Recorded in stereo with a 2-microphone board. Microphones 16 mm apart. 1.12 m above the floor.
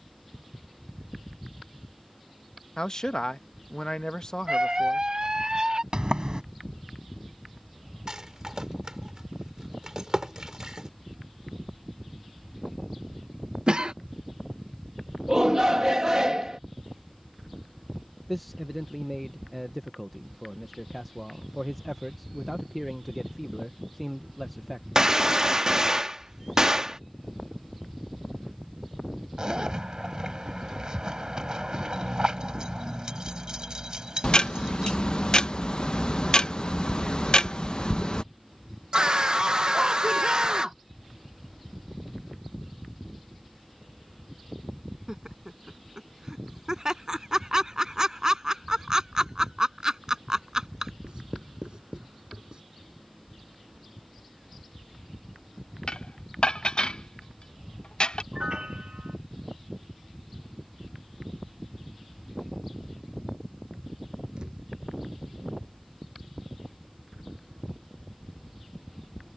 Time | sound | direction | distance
2.8 | a man speaking | 50° left (ahead or behind) | ?
4.5 | a scream | 55° right (ahead or behind) | ?
5.9 | a sliding door | 65° right (ahead or behind) | ?
8.1 | a rattle | 45° right (ahead or behind) | ?
13.7 | a cough | 70° right (ahead or behind) | ?
15.3 | a shout | 40° right (ahead or behind) | ?
18.3 | a man speaking | centre (ahead or behind) | ?
24.9 | a gunshot | 50° right (ahead or behind) | ?
29.4 | a zipper | 60° right (ahead or behind) | ?
34.2 | ticking | 75° left (ahead or behind) | ?
38.9 | a scream | 55° right (ahead or behind) | ?
45.1 | laughter | 45° right (ahead or behind) | ?
51.0 | writing | 90° right | ?
55.9 | dishes clattering | 75° left (ahead or behind) | ?
58.3 | a piano | 80° right | ?
64.4 | a thud | 85° right | ?